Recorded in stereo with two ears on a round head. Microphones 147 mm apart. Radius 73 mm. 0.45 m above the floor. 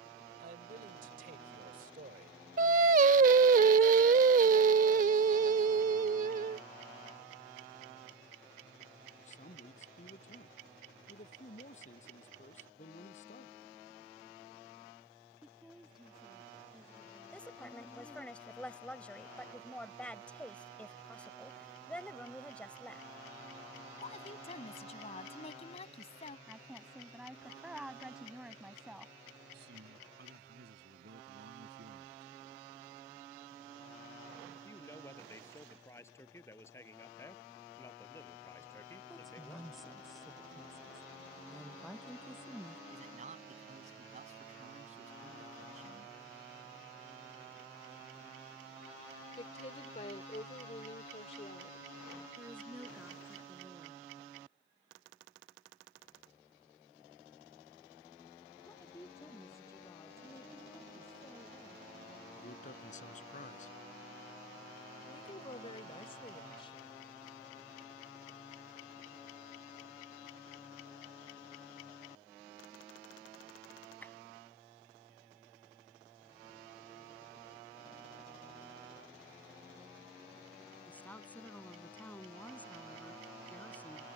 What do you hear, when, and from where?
0.4 s a man speaking: 55° right (ahead or behind)
2.6 s singing: 50° right (ahead or behind)
9.2 s a man speaking: 45° left (ahead or behind)
15.4 s a woman speaking: centre (ahead or behind)
17.3 s a woman speaking: 10° left (ahead or behind)
24.0 s a woman speaking: 40° left (ahead or behind)
26.5 s a woman speaking: 5° right (ahead or behind)
29.5 s a man speaking: 75° right (ahead or behind)
34.6 s a man speaking: 15° left (ahead or behind)
39.1 s a woman speaking: centre (ahead or behind)
42.9 s a man speaking: 45° right (ahead or behind)
49.4 s a woman speaking: 40° left (ahead or behind)
52.4 s a woman speaking: 15° right (ahead or behind)
58.7 s a woman speaking: 20° left (ahead or behind)
62.4 s a man speaking: 50° left (ahead or behind)
65.1 s a woman speaking: 30° left (ahead or behind)
74.0 s tapping: 10° left (ahead or behind)
80.9 s a woman speaking: 10° left (ahead or behind)